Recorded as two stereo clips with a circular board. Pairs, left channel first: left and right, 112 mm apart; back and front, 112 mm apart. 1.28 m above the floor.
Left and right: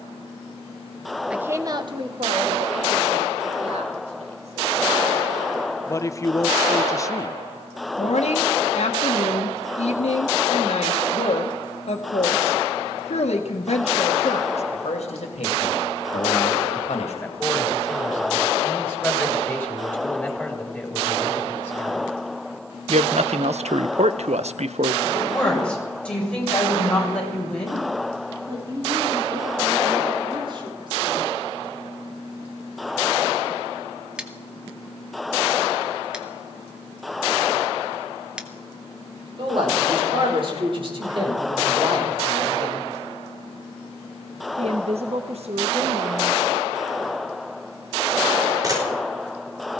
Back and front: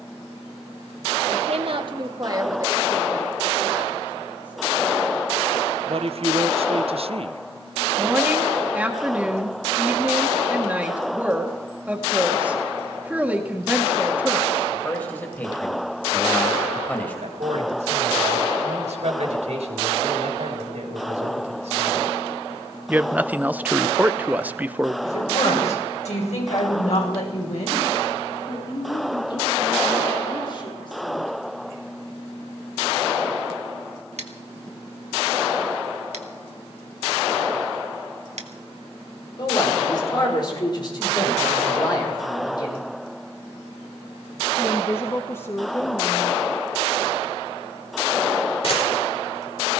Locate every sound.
1.3 s a woman speaking: 5° right, 1.1 m; by 6.0 s 80° right, 7.5 m
5.9 s a man speaking: 30° left, 0.6 m
8.0 s a woman speaking: 75° left, 1.5 m
14.7 s a man speaking: 105° left, 2 m
17.0 s a man speaking: 5° left, 3.5 m
22.9 s a man speaking: 75° right, 0.6 m
25.0 s a woman speaking: 170° left, 6.5 m
28.5 s a woman speaking: 135° right, 4 m
34.2 s scissors: 10° right, 1.6 m
39.4 s a man speaking: 130° right, 5.5 m
44.6 s a woman speaking: 110° right, 0.8 m
48.6 s a camera shutter: 145° right, 5 m